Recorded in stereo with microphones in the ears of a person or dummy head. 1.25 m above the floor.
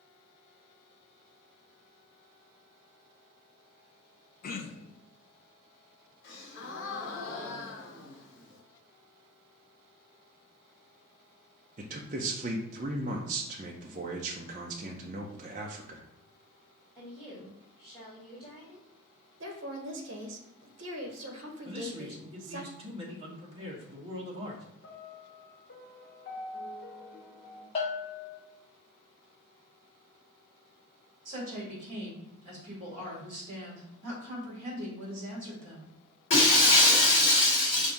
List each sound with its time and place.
4.4 s throat clearing: 50° left (ahead or behind), 0.6 m
6.2 s a gasp: 70° left (ahead or behind), 1.6 m
11.8 s a man speaking: 35° right (ahead or behind), 0.5 m
16.9 s a woman speaking: centre (ahead or behind), 1.8 m
19.4 s a woman speaking: 70° right (ahead or behind), 1.0 m
21.6 s a man speaking: 35° right (ahead or behind), 1.3 m
24.8 s a piano: 65° left (ahead or behind), 1.3 m
27.8 s a bell: 35° left (ahead or behind), 0.8 m
31.2 s a woman speaking: 40° right (ahead or behind), 2 m
36.3 s breaking glass: 35° left (ahead or behind), 1.6 m